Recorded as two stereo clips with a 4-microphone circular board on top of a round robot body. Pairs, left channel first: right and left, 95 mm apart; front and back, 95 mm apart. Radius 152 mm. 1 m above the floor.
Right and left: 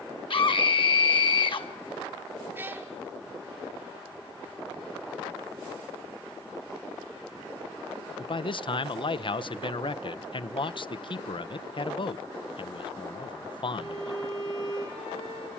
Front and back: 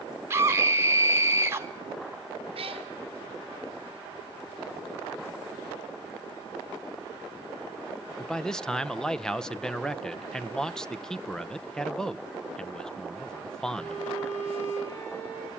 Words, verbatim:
By this time, a lighthouse had been erected, and Watts, the keeper of it, had a boat, and was moreover fond of water.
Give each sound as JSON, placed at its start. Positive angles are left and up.
{"t": 0.3, "sound": "a scream", "azimuth_deg": -115, "distance_m": 2.5}
{"t": 2.5, "sound": "a cat meowing", "azimuth_deg": 160, "distance_m": 0.9}
{"t": 8.2, "sound": "a man speaking", "azimuth_deg": -80, "distance_m": 0.8}
{"t": 13.7, "sound": "a violin", "azimuth_deg": -65, "distance_m": 8.0}